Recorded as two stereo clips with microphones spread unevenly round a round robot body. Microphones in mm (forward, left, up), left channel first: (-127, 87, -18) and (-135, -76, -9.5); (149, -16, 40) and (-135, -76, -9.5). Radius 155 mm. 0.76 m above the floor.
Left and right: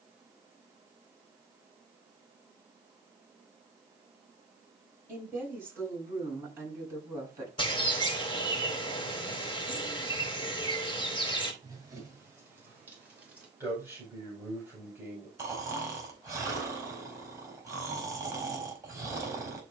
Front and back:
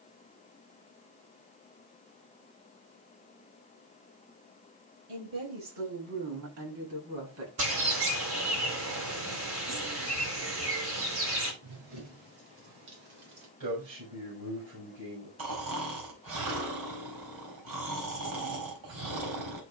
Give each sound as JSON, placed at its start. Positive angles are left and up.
{"t": 5.1, "sound": "a woman speaking", "azimuth_deg": -170, "distance_m": 7.0}
{"t": 7.6, "sound": "a bird", "azimuth_deg": 150, "distance_m": 3.5}
{"t": 11.6, "sound": "running footsteps", "azimuth_deg": -160, "distance_m": 5.0}
{"t": 13.6, "sound": "a man speaking", "azimuth_deg": -170, "distance_m": 5.0}
{"t": 15.4, "sound": "snoring", "azimuth_deg": -165, "distance_m": 4.5}